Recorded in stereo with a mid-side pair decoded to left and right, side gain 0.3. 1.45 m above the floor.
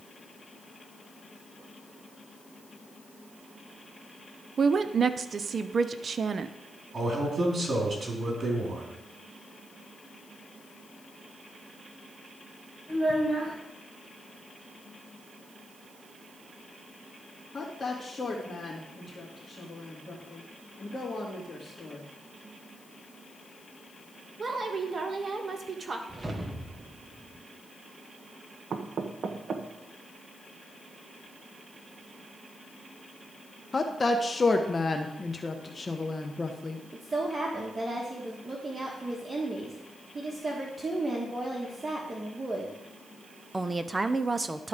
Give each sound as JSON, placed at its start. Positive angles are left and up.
{"t": 4.6, "sound": "a woman speaking", "azimuth_deg": -55, "distance_m": 0.6}
{"t": 6.9, "sound": "a man speaking", "azimuth_deg": -45, "distance_m": 4.0}
{"t": 12.9, "sound": "a child speaking", "azimuth_deg": -30, "distance_m": 5.0}
{"t": 17.5, "sound": "a woman speaking", "azimuth_deg": 30, "distance_m": 2.5}
{"t": 24.4, "sound": "a woman speaking", "azimuth_deg": -45, "distance_m": 1.3}
{"t": 26.1, "sound": "a whoosh", "azimuth_deg": -25, "distance_m": 1.2}
{"t": 28.7, "sound": "knocking", "azimuth_deg": -65, "distance_m": 0.9}
{"t": 33.7, "sound": "a woman speaking", "azimuth_deg": 45, "distance_m": 0.9}
{"t": 36.9, "sound": "a woman speaking", "azimuth_deg": -30, "distance_m": 1.6}
{"t": 43.5, "sound": "a woman speaking", "azimuth_deg": -25, "distance_m": 0.7}